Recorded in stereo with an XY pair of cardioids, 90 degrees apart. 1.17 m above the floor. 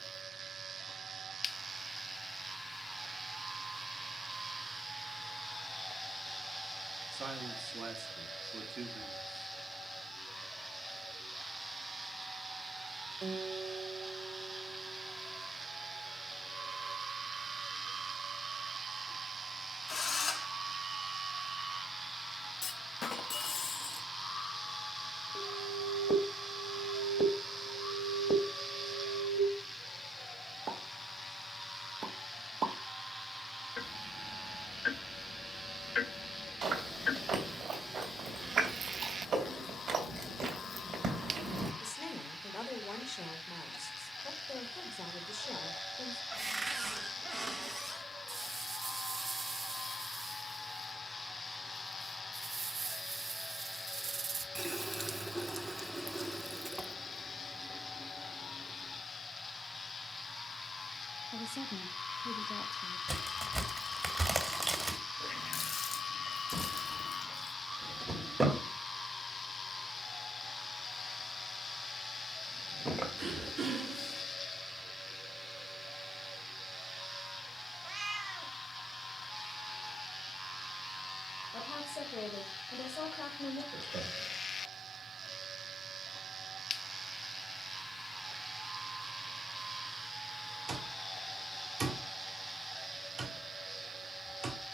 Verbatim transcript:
Silence lasted for two minutes. One-shelled mice kept their heads out of the shell and all of a sudden, Toby got to me. Our paths separated, and I saw Crackman with it.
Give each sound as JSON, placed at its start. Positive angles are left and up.
{"t": 7.1, "sound": "a man speaking", "azimuth_deg": -55, "distance_m": 1.4}
{"t": 13.2, "sound": "a guitar", "azimuth_deg": -55, "distance_m": 0.9}
{"t": 19.9, "sound": "a drill", "azimuth_deg": 55, "distance_m": 1.5}
{"t": 22.6, "sound": "a clunk", "azimuth_deg": 65, "distance_m": 0.7}
{"t": 25.4, "sound": "an alarm", "azimuth_deg": 10, "distance_m": 1.3}
{"t": 30.7, "sound": "a pop", "azimuth_deg": -60, "distance_m": 1.0}
{"t": 33.8, "sound": "ticking", "azimuth_deg": 45, "distance_m": 0.6}
{"t": 36.6, "sound": "chewing", "azimuth_deg": -70, "distance_m": 2.5}
{"t": 41.8, "sound": "a woman speaking", "azimuth_deg": 35, "distance_m": 1.4}
{"t": 46.3, "sound": "a cupboard door", "azimuth_deg": -40, "distance_m": 0.9}
{"t": 48.3, "sound": "a rattle", "azimuth_deg": -60, "distance_m": 0.7}
{"t": 54.5, "sound": "a running tap", "azimuth_deg": -25, "distance_m": 0.7}
{"t": 61.3, "sound": "a woman speaking", "azimuth_deg": 20, "distance_m": 1.0}
{"t": 63.1, "sound": "a crack", "azimuth_deg": -25, "distance_m": 1.4}
{"t": 65.2, "sound": "a running tap", "azimuth_deg": 60, "distance_m": 1.1}
{"t": 66.5, "sound": "a drawer", "azimuth_deg": -30, "distance_m": 1.4}
{"t": 73.2, "sound": "throat clearing", "azimuth_deg": -65, "distance_m": 3.0}
{"t": 77.8, "sound": "a cat meowing", "azimuth_deg": -35, "distance_m": 1.5}
{"t": 81.5, "sound": "a woman speaking", "azimuth_deg": 45, "distance_m": 1.7}
{"t": 83.7, "sound": "laughter", "azimuth_deg": -70, "distance_m": 1.7}
{"t": 90.7, "sound": "an alarm clock", "azimuth_deg": -60, "distance_m": 1.8}